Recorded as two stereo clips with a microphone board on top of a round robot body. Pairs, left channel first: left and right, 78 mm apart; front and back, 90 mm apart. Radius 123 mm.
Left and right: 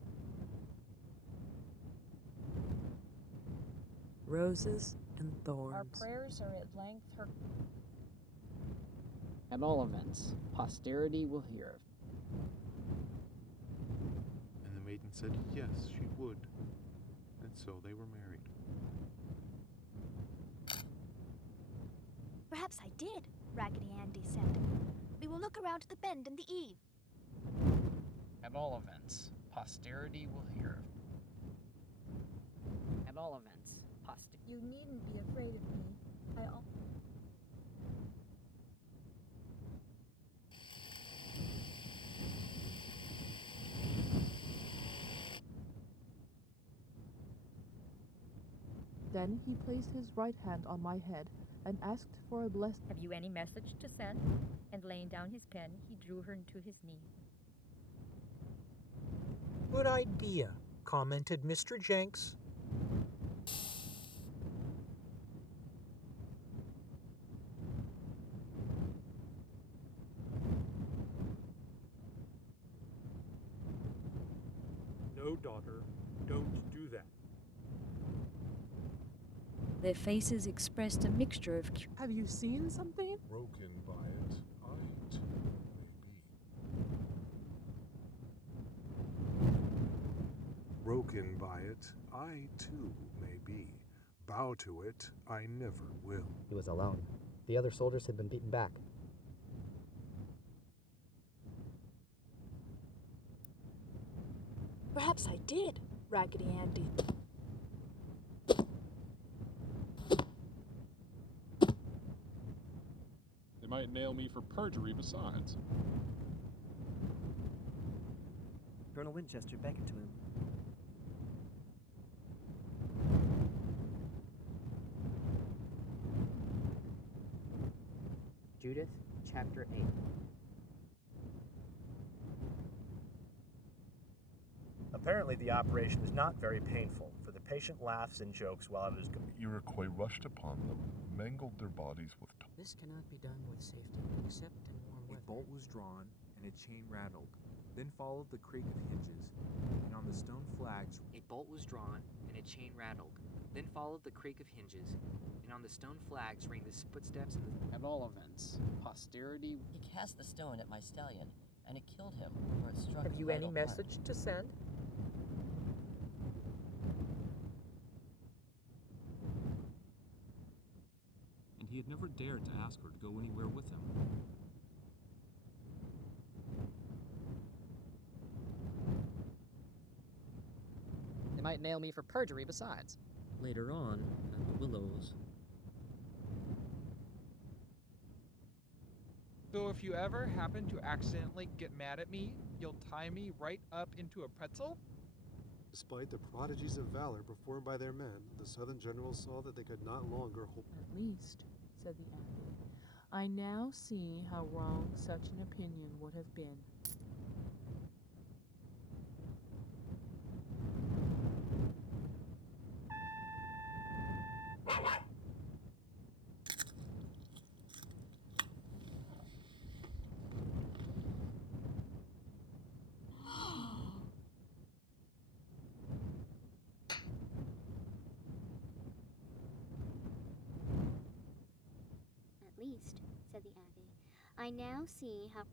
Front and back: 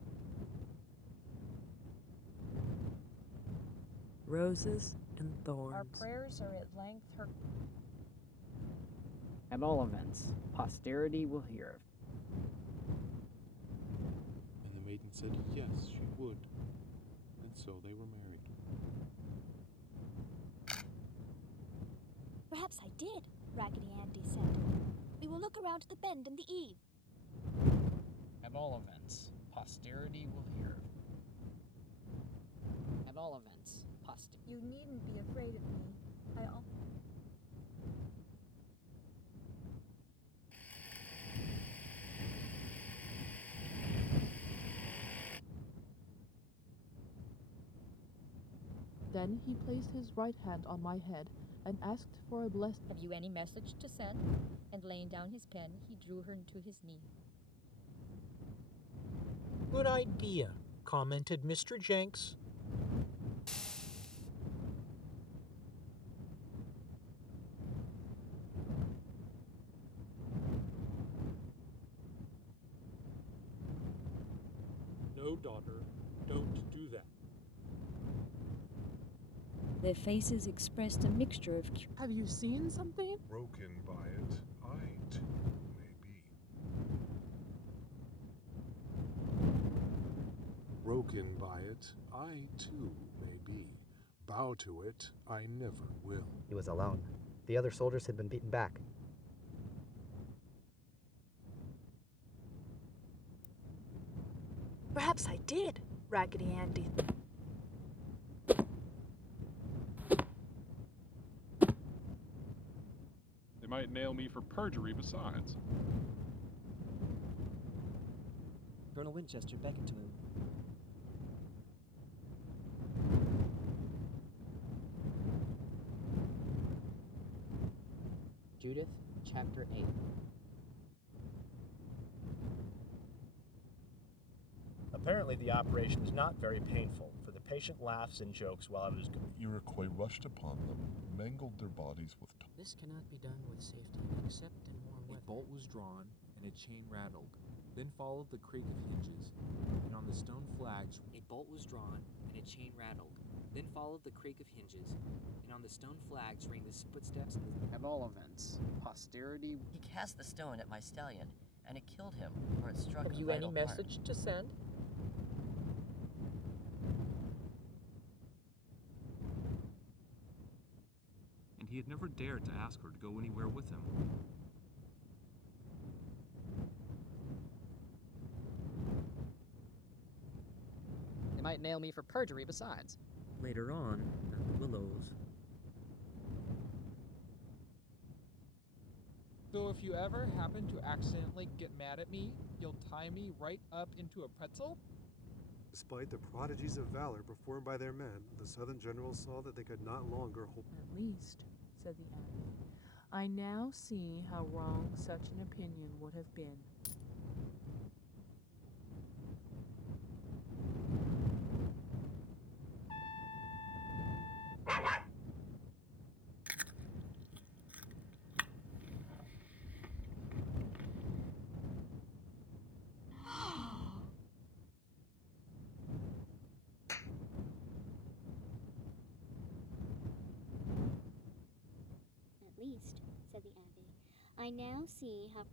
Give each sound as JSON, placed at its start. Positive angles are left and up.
{"t": 4.3, "sound": "a woman speaking", "azimuth_deg": -55}
{"t": 5.7, "sound": "a woman speaking", "azimuth_deg": -55}
{"t": 9.5, "sound": "a man speaking", "azimuth_deg": -70}
{"t": 14.6, "sound": "a man speaking", "azimuth_deg": 170}
{"t": 20.7, "sound": "a camera shutter", "azimuth_deg": 80}
{"t": 22.5, "sound": "a woman speaking", "azimuth_deg": 170}
{"t": 28.4, "sound": "a man speaking", "azimuth_deg": -10}
{"t": 33.1, "sound": "a man speaking", "azimuth_deg": -160}
{"t": 34.5, "sound": "a woman speaking", "azimuth_deg": 50}
{"t": 40.5, "sound": "sawing", "azimuth_deg": 75}
{"t": 49.1, "sound": "a woman speaking", "azimuth_deg": -45}
{"t": 52.9, "sound": "a woman speaking", "azimuth_deg": 160}
{"t": 59.7, "sound": "a man speaking", "azimuth_deg": 40}
{"t": 63.5, "sound": "frying", "azimuth_deg": 85}
{"t": 75.1, "sound": "a woman speaking", "azimuth_deg": 155}
{"t": 79.8, "sound": "a woman speaking", "azimuth_deg": 0}
{"t": 82.0, "sound": "a woman speaking", "azimuth_deg": -135}
{"t": 83.3, "sound": "a man speaking", "azimuth_deg": 85}
{"t": 90.8, "sound": "a man speaking", "azimuth_deg": 145}
{"t": 96.5, "sound": "a man speaking", "azimuth_deg": 90}
{"t": 103.4, "sound": "a ringtone", "azimuth_deg": 60}
{"t": 105.0, "sound": "a woman speaking", "azimuth_deg": 95}
{"t": 107.0, "sound": "a whoosh", "azimuth_deg": 105}
{"t": 113.6, "sound": "a man speaking", "azimuth_deg": -75}
{"t": 119.0, "sound": "a man speaking", "azimuth_deg": 150}
{"t": 128.6, "sound": "a man speaking", "azimuth_deg": 150}
{"t": 134.9, "sound": "a man speaking", "azimuth_deg": -35}
{"t": 139.3, "sound": "a man speaking", "azimuth_deg": 20}
{"t": 142.6, "sound": "a man speaking", "azimuth_deg": 135}
{"t": 145.1, "sound": "a man speaking", "azimuth_deg": 140}
{"t": 151.1, "sound": "a man speaking", "azimuth_deg": -10}
{"t": 157.7, "sound": "a man speaking", "azimuth_deg": 125}
{"t": 159.7, "sound": "a man speaking", "azimuth_deg": 90}
{"t": 163.0, "sound": "a woman speaking", "azimuth_deg": 140}
{"t": 171.6, "sound": "a man speaking", "azimuth_deg": 95}
{"t": 181.4, "sound": "a man speaking", "azimuth_deg": -50}
{"t": 183.4, "sound": "a man speaking", "azimuth_deg": 65}
{"t": 189.5, "sound": "a woman speaking", "azimuth_deg": 10}
{"t": 195.7, "sound": "a man speaking", "azimuth_deg": 60}
{"t": 200.7, "sound": "a woman speaking", "azimuth_deg": 50}
{"t": 206.8, "sound": "a dropped coin", "azimuth_deg": -45}
{"t": 212.9, "sound": "a trumpet", "azimuth_deg": -30}
{"t": 214.7, "sound": "a dog barking", "azimuth_deg": 100}
{"t": 216.5, "sound": "chewing", "azimuth_deg": -105}
{"t": 223.1, "sound": "a gasp", "azimuth_deg": 100}
{"t": 226.9, "sound": "a gunshot", "azimuth_deg": 60}
{"t": 232.4, "sound": "a woman speaking", "azimuth_deg": -175}